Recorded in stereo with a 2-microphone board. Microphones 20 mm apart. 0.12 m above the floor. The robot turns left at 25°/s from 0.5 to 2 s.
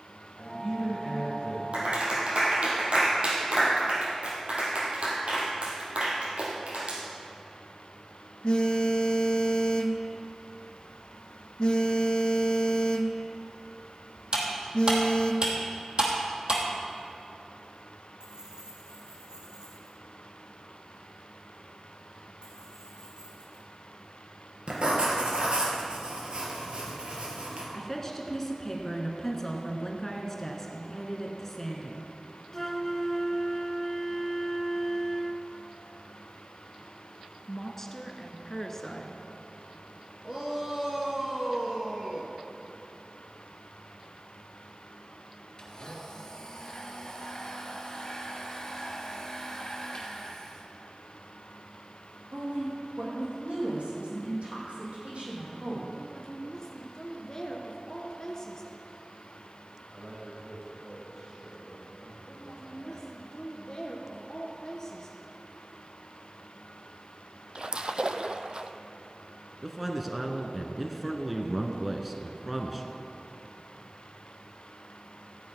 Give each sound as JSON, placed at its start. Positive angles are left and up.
{"t": 0.4, "sound": "a man speaking", "side_deg": -60, "distance_m": 5.0}
{"t": 1.7, "sound": "a clap", "side_deg": -65, "distance_m": 3.5}
{"t": 8.4, "sound": "a phone buzzing", "side_deg": 55, "distance_m": 1.0}
{"t": 14.3, "sound": "cutlery clinking", "side_deg": -50, "distance_m": 2.5}
{"t": 18.2, "sound": "keys jangling", "side_deg": -35, "distance_m": 4.5}
{"t": 24.7, "sound": "writing", "side_deg": -60, "distance_m": 3.0}
{"t": 27.7, "sound": "a woman speaking", "side_deg": 15, "distance_m": 1.7}
{"t": 32.5, "sound": "a flute", "side_deg": 20, "distance_m": 0.7}
{"t": 37.5, "sound": "a woman speaking", "side_deg": 20, "distance_m": 1.2}
{"t": 40.2, "sound": "a shout", "side_deg": -30, "distance_m": 2.5}
{"t": 45.6, "sound": "a blender", "side_deg": 35, "distance_m": 2.5}
{"t": 52.3, "sound": "a woman speaking", "side_deg": -75, "distance_m": 5.0}
{"t": 56.0, "sound": "a woman speaking", "side_deg": 35, "distance_m": 1.8}
{"t": 59.9, "sound": "a man speaking", "side_deg": -10, "distance_m": 5.0}
{"t": 62.3, "sound": "a woman speaking", "side_deg": 30, "distance_m": 2.0}
{"t": 67.5, "sound": "a splash", "side_deg": -55, "distance_m": 0.7}
{"t": 69.6, "sound": "a man speaking", "side_deg": -5, "distance_m": 1.1}